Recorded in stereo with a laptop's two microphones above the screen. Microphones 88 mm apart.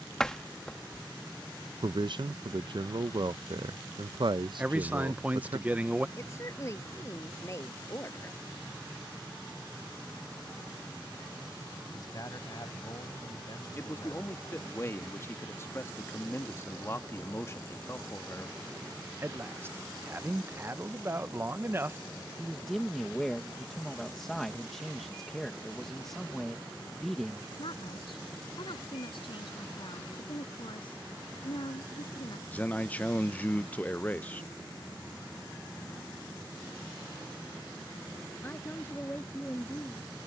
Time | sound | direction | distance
0.2 | a door slam | 5° left (ahead or behind) | ?
1.8 | a man speaking | 60° right (ahead or behind) | ?
4.6 | a man speaking | 15° right (ahead or behind) | ?
6.2 | a woman speaking | 35° left (ahead or behind) | ?
11.9 | a man speaking | 45° left (ahead or behind) | ?
13.8 | a man speaking | 30° left (ahead or behind) | ?
19.2 | a man speaking | 25° right (ahead or behind) | ?
22.4 | a man speaking | 5° left (ahead or behind) | ?
27.6 | a woman speaking | 70° left (ahead or behind) | ?
32.5 | a man speaking | 15° left (ahead or behind) | ?
38.4 | a woman speaking | 20° left (ahead or behind) | ?